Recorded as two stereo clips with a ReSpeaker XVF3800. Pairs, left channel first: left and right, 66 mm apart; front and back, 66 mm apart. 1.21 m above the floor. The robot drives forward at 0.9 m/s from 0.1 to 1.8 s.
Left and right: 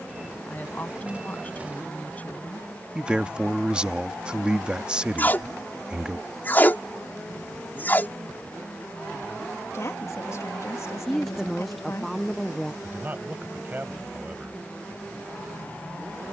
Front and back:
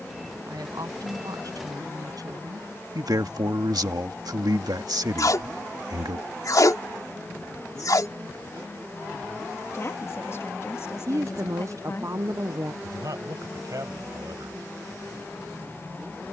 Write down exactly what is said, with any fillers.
I have often watched him when he came. He therefore resolved to leave that city and go. Daddy said his driving skills. He is the most abominable one. Do not look at the cabinet, however.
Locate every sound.
0.5 s a woman speaking: 155° left
3.0 s a man speaking: 165° right
5.2 s tape being pulled: 30° left
9.7 s a woman speaking: 45° left
11.1 s a woman speaking: 175° left
12.8 s a man speaking: 150° right